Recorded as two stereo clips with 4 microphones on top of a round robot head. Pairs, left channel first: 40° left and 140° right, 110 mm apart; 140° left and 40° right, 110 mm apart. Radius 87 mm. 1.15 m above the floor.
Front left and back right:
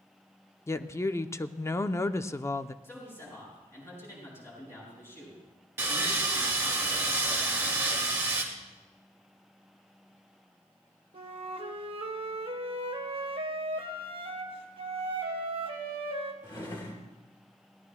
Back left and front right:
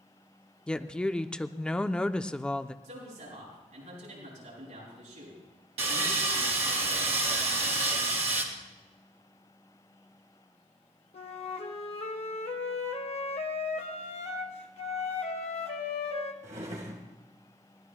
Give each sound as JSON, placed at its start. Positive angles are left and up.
{"t": 0.7, "sound": "a woman speaking", "azimuth_deg": 70, "distance_m": 0.6}
{"t": 2.8, "sound": "a man speaking", "azimuth_deg": -30, "distance_m": 8.0}
{"t": 5.8, "sound": "sawing", "azimuth_deg": -75, "distance_m": 1.6}
{"t": 11.1, "sound": "a flute", "azimuth_deg": 175, "distance_m": 1.1}
{"t": 16.4, "sound": "a drawer", "azimuth_deg": -15, "distance_m": 2.0}